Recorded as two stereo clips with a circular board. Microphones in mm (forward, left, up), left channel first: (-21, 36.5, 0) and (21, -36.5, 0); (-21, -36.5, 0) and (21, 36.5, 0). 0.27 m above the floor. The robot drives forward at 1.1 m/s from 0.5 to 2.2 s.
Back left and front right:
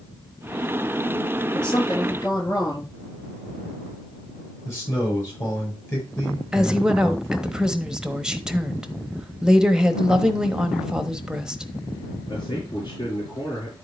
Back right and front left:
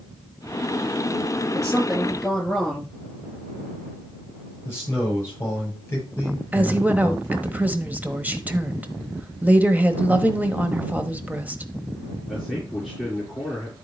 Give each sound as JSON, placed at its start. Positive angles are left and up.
{"t": 1.5, "sound": "a woman speaking", "azimuth_deg": 155, "distance_m": 4.0}
{"t": 4.7, "sound": "a man speaking", "azimuth_deg": 180, "distance_m": 6.5}
{"t": 6.5, "sound": "a woman speaking", "azimuth_deg": 15, "distance_m": 1.2}
{"t": 12.3, "sound": "a man speaking", "azimuth_deg": 160, "distance_m": 6.0}